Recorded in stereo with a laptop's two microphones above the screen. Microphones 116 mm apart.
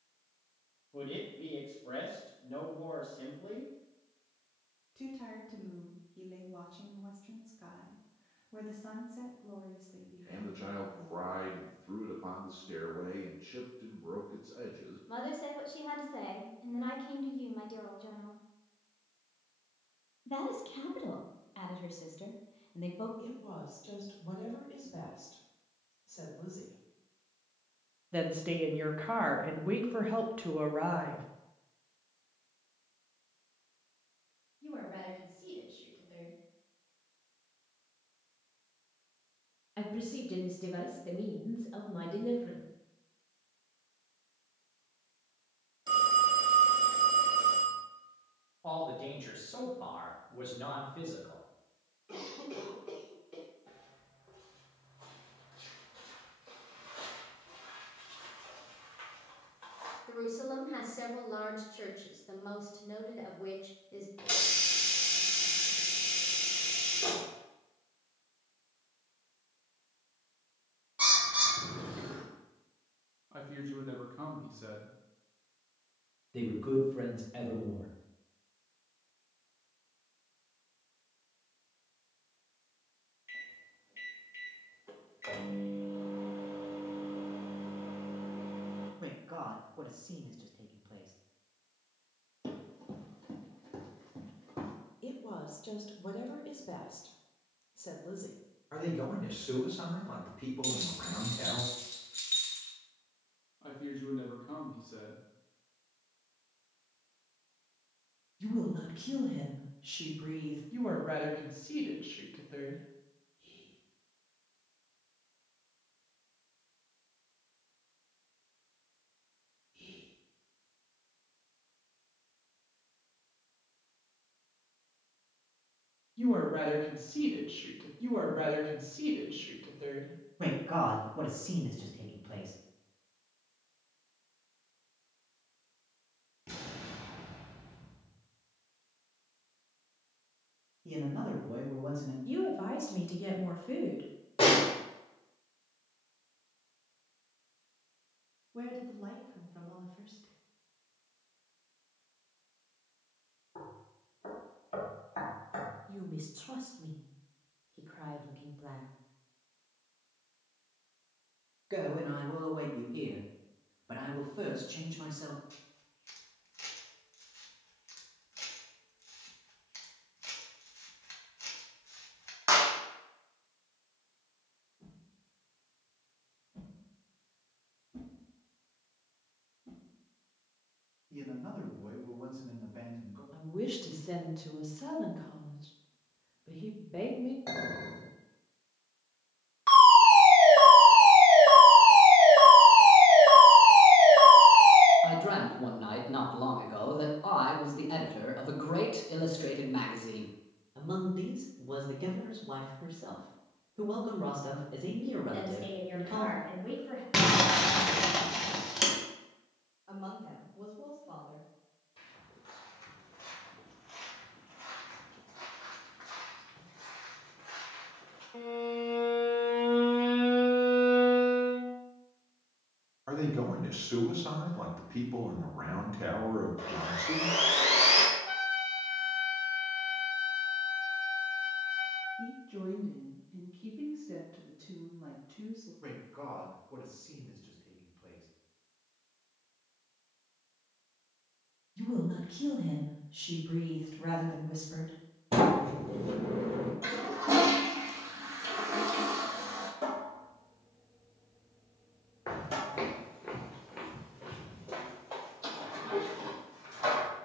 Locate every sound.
0.9 s a man speaking: 55° left (ahead or behind), 0.8 m
5.0 s a woman speaking: centre (ahead or behind), 1.1 m
10.2 s a man speaking: 30° right (ahead or behind), 0.6 m
15.1 s a woman speaking: 45° left (ahead or behind), 0.8 m
20.3 s a woman speaking: 65° left (ahead or behind), 0.6 m
23.2 s a woman speaking: 70° left (ahead or behind), 1.3 m
28.1 s a woman speaking: 15° right (ahead or behind), 0.6 m
34.6 s a woman speaking: 20° left (ahead or behind), 1.2 m
39.8 s a woman speaking: 10° left (ahead or behind), 0.6 m
45.9 s a phone ringing: 40° right (ahead or behind), 1.4 m
48.6 s a man speaking: 15° left (ahead or behind), 0.7 m
52.1 s a cough: 10° right (ahead or behind), 0.9 m
53.7 s footsteps: 10° right (ahead or behind), 1.1 m; by 60.0 s 45° right (ahead or behind), 3 m
60.1 s a woman speaking: 25° left (ahead or behind), 0.9 m
64.2 s a hiss: 10° left (ahead or behind), 0.7 m
71.0 s a bird: 10° right (ahead or behind), 0.5 m
73.3 s a man speaking: 25° right (ahead or behind), 0.5 m
76.3 s a man speaking: 5° right (ahead or behind), 1.2 m
83.3 s a microwave: 25° right (ahead or behind), 0.6 m
89.0 s a man speaking: 40° right (ahead or behind), 0.7 m
92.4 s running footsteps: 35° right (ahead or behind), 1.2 m; by 94.7 s 45° right (ahead or behind), 2.5 m
95.0 s a woman speaking: 50° left (ahead or behind), 0.7 m
98.7 s a man speaking: 15° left (ahead or behind), 1.1 m
100.6 s keys jangling: 20° left (ahead or behind), 0.6 m
103.6 s a man speaking: 45° left (ahead or behind), 0.8 m
108.4 s a woman speaking: 5° right (ahead or behind), 0.7 m
110.7 s a woman speaking: 15° left (ahead or behind), 1.1 m
113.4 s whispering: 60° right (ahead or behind), 2.0 m
119.7 s whispering: 15° right (ahead or behind), 1.8 m
126.2 s a woman speaking: 55° left (ahead or behind), 0.8 m
128.0 s a woman speaking: 55° right (ahead or behind), 1.3 m
130.4 s a man speaking: 60° right (ahead or behind), 1.9 m
136.5 s an explosion: 25° right (ahead or behind), 1.6 m
140.8 s a man speaking: 75° right (ahead or behind), 1.0 m
142.2 s a woman speaking: 20° left (ahead or behind), 0.6 m
144.4 s a snare drum: 50° left (ahead or behind), 1.2 m
148.5 s a woman speaking: 40° right (ahead or behind), 1.6 m
153.6 s knocking: 80° left, 0.9 m
155.9 s a woman speaking: 20° right (ahead or behind), 1.0 m
161.7 s a man speaking: 35° right (ahead or behind), 0.9 m
165.5 s a camera shutter: 25° left (ahead or behind), 0.5 m
172.5 s a clap: 25° right (ahead or behind), 0.5 m
174.8 s a whoosh: 45° right (ahead or behind), 1.7 m
181.1 s a man speaking: 35° right (ahead or behind), 1.8 m
183.3 s a woman speaking: centre (ahead or behind), 1.0 m
187.5 s a clink: 20° left (ahead or behind), 1.3 m
189.7 s a fire alarm: 15° left (ahead or behind), 1.7 m
195.0 s a man speaking: 50° left (ahead or behind), 0.6 m
200.8 s a man speaking: 40° right (ahead or behind), 0.8 m
205.3 s a woman speaking: 5° left (ahead or behind), 1.2 m
207.1 s crumpling: 5° right (ahead or behind), 0.5 m
209.9 s a woman speaking: 45° right (ahead or behind), 1.8 m
212.0 s footsteps: 45° left (ahead or behind), 1.3 m; by 218.2 s 50° right (ahead or behind), 3 m
218.3 s a violin: 20° left (ahead or behind), 0.6 m
223.1 s a man speaking: 25° right (ahead or behind), 1.0 m
226.6 s sawing: 70° left (ahead or behind), 0.6 m
228.3 s a trumpet: 10° right (ahead or behind), 0.8 m
232.2 s a woman speaking: 35° right (ahead or behind), 1.2 m
235.8 s a man speaking: 25° right (ahead or behind), 1.4 m
241.8 s a woman speaking: 5° left (ahead or behind), 1.3 m
245.3 s a sliding door: 60° right (ahead or behind), 1.0 m
246.8 s a toilet flushing: 25° right (ahead or behind), 0.6 m
249.8 s a cupboard door: 60° right (ahead or behind), 1.4 m
252.3 s footsteps: 35° left (ahead or behind), 1.0 m; by 257.1 s 30° right (ahead or behind), 2.5 m